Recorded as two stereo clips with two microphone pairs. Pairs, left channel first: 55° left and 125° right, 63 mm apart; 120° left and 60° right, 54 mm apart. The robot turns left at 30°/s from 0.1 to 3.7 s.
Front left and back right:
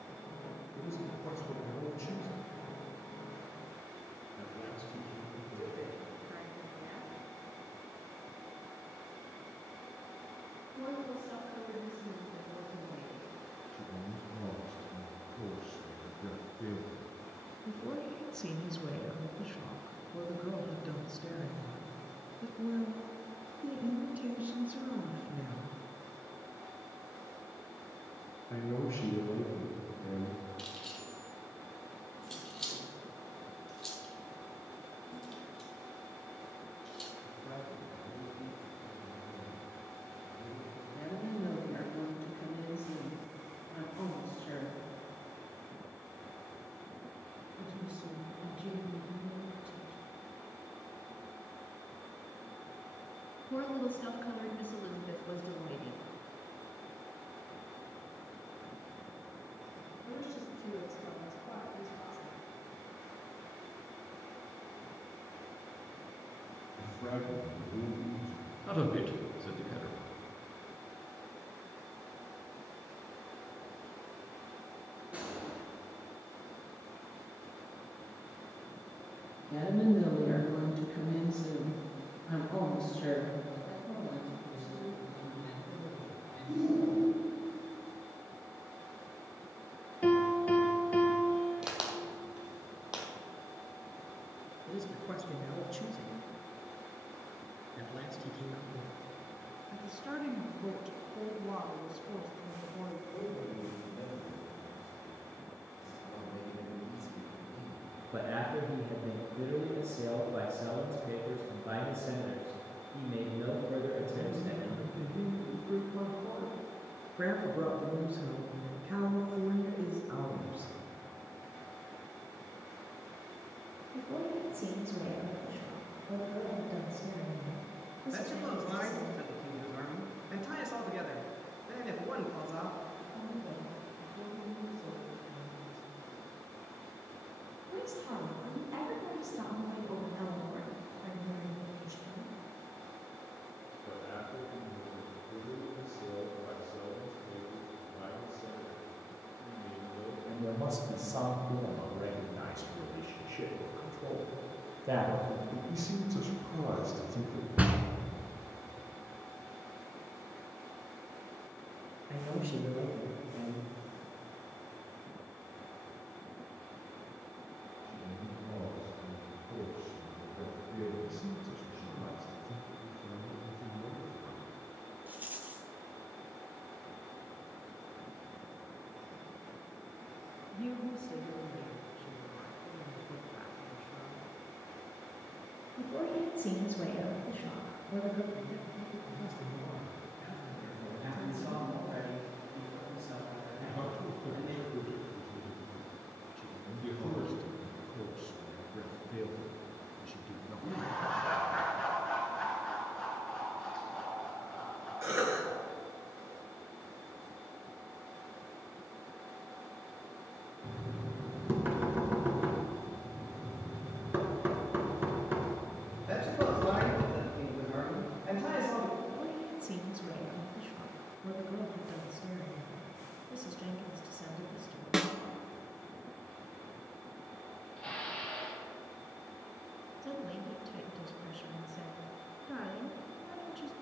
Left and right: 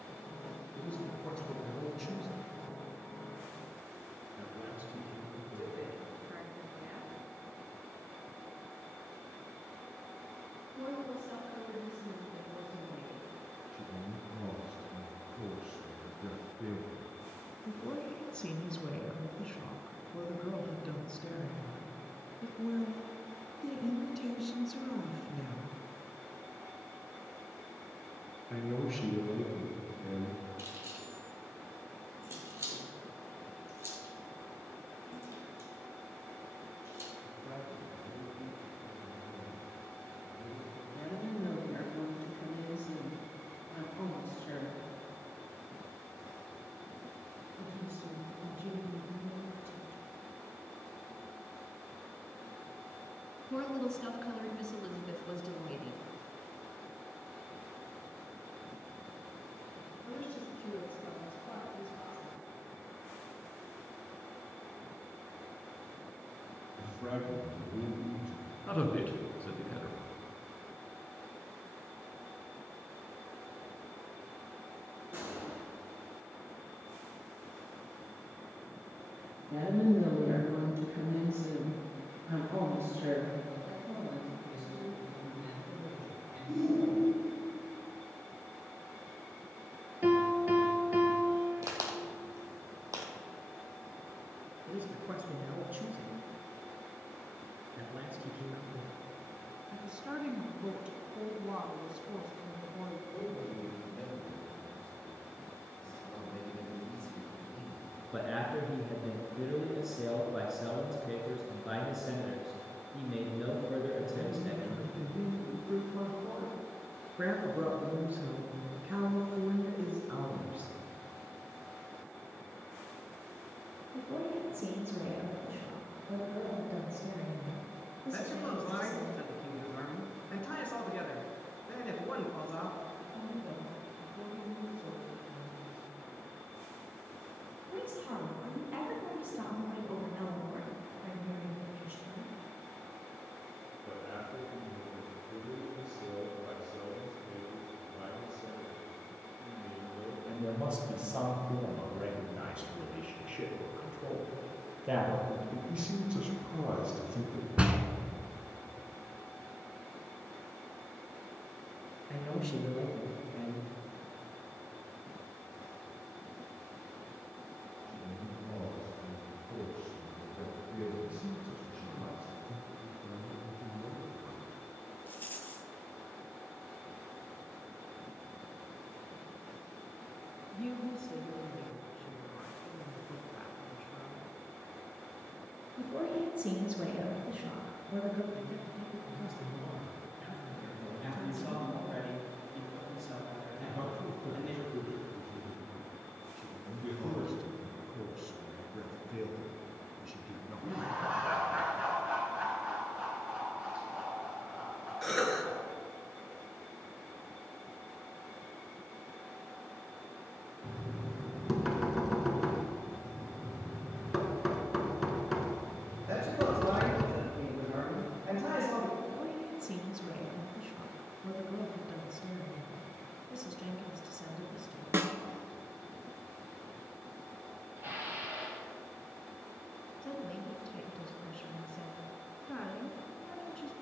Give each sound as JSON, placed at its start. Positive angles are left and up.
{"t": 0.8, "sound": "a man speaking", "azimuth_deg": 75, "distance_m": 2.5}
{"t": 5.5, "sound": "a woman speaking", "azimuth_deg": -95, "distance_m": 1.6}
{"t": 10.8, "sound": "a woman speaking", "azimuth_deg": -95, "distance_m": 2.0}
{"t": 13.7, "sound": "a man speaking", "azimuth_deg": -15, "distance_m": 1.2}
{"t": 17.6, "sound": "a woman speaking", "azimuth_deg": 115, "distance_m": 1.0}
{"t": 22.6, "sound": "a woman speaking", "azimuth_deg": -155, "distance_m": 1.1}
{"t": 28.5, "sound": "a man speaking", "azimuth_deg": 35, "distance_m": 2.5}
{"t": 30.6, "sound": "keys jangling", "azimuth_deg": -30, "distance_m": 2.0}
{"t": 37.2, "sound": "a man speaking", "azimuth_deg": -20, "distance_m": 4.0}
{"t": 40.9, "sound": "a woman speaking", "azimuth_deg": 85, "distance_m": 2.5}
{"t": 47.6, "sound": "a woman speaking", "azimuth_deg": -65, "distance_m": 1.9}
{"t": 53.5, "sound": "a woman speaking", "azimuth_deg": 60, "distance_m": 1.4}
{"t": 60.0, "sound": "a woman speaking", "azimuth_deg": 65, "distance_m": 3.5}
{"t": 66.8, "sound": "a man speaking", "azimuth_deg": 10, "distance_m": 3.5}
{"t": 68.7, "sound": "a man speaking", "azimuth_deg": 110, "distance_m": 1.4}
{"t": 75.1, "sound": "a gunshot", "azimuth_deg": -70, "distance_m": 2.5}
{"t": 79.5, "sound": "a woman speaking", "azimuth_deg": -25, "distance_m": 4.5}
{"t": 83.5, "sound": "a man speaking", "azimuth_deg": 5, "distance_m": 3.5}
{"t": 86.5, "sound": "a shout", "azimuth_deg": -175, "distance_m": 1.4}
{"t": 90.0, "sound": "a piano", "azimuth_deg": -10, "distance_m": 1.2}
{"t": 91.6, "sound": "a crack", "azimuth_deg": -50, "distance_m": 1.7}
{"t": 94.7, "sound": "a man speaking", "azimuth_deg": -30, "distance_m": 1.5}
{"t": 99.7, "sound": "a woman speaking", "azimuth_deg": -80, "distance_m": 1.0}
{"t": 103.1, "sound": "a man speaking", "azimuth_deg": 50, "distance_m": 4.5}
{"t": 108.1, "sound": "a man speaking", "azimuth_deg": -135, "distance_m": 1.7}
{"t": 114.0, "sound": "a man speaking", "azimuth_deg": -85, "distance_m": 1.9}
{"t": 117.2, "sound": "a woman speaking", "azimuth_deg": -85, "distance_m": 2.0}
{"t": 123.9, "sound": "a woman speaking", "azimuth_deg": -90, "distance_m": 2.5}
{"t": 128.1, "sound": "a man speaking", "azimuth_deg": 165, "distance_m": 1.8}
{"t": 133.0, "sound": "a woman speaking", "azimuth_deg": -110, "distance_m": 3.0}
{"t": 137.7, "sound": "a woman speaking", "azimuth_deg": -110, "distance_m": 3.0}
{"t": 143.8, "sound": "a man speaking", "azimuth_deg": 5, "distance_m": 2.0}
{"t": 150.3, "sound": "a man speaking", "azimuth_deg": -125, "distance_m": 3.0}
{"t": 155.7, "sound": "a man speaking", "azimuth_deg": -125, "distance_m": 2.5}
{"t": 157.6, "sound": "a door slam", "azimuth_deg": -95, "distance_m": 0.8}
{"t": 162.1, "sound": "a man speaking", "azimuth_deg": -165, "distance_m": 2.5}
{"t": 167.8, "sound": "a man speaking", "azimuth_deg": -175, "distance_m": 4.0}
{"t": 171.0, "sound": "a man speaking", "azimuth_deg": -40, "distance_m": 1.3}
{"t": 175.1, "sound": "a rattle", "azimuth_deg": 170, "distance_m": 0.7}
{"t": 180.5, "sound": "a woman speaking", "azimuth_deg": 90, "distance_m": 1.1}
{"t": 185.8, "sound": "a woman speaking", "azimuth_deg": 0, "distance_m": 2.5}
{"t": 188.3, "sound": "a man speaking", "azimuth_deg": 20, "distance_m": 4.0}
{"t": 190.7, "sound": "a man speaking", "azimuth_deg": -150, "distance_m": 4.5}
{"t": 193.6, "sound": "a man speaking", "azimuth_deg": -35, "distance_m": 2.5}
{"t": 196.4, "sound": "a man speaking", "azimuth_deg": 0, "distance_m": 1.5}
{"t": 200.6, "sound": "laughter", "azimuth_deg": -15, "distance_m": 1.2}
{"t": 205.0, "sound": "a cough", "azimuth_deg": -155, "distance_m": 2.5}
{"t": 210.6, "sound": "knocking", "azimuth_deg": -145, "distance_m": 1.5}
{"t": 216.1, "sound": "a man speaking", "azimuth_deg": -55, "distance_m": 4.5}
{"t": 219.0, "sound": "a woman speaking", "azimuth_deg": -100, "distance_m": 1.2}
{"t": 224.9, "sound": "a snare drum", "azimuth_deg": -45, "distance_m": 0.6}
{"t": 227.8, "sound": "dishes clattering", "azimuth_deg": -20, "distance_m": 3.0}
{"t": 230.0, "sound": "a woman speaking", "azimuth_deg": 145, "distance_m": 1.6}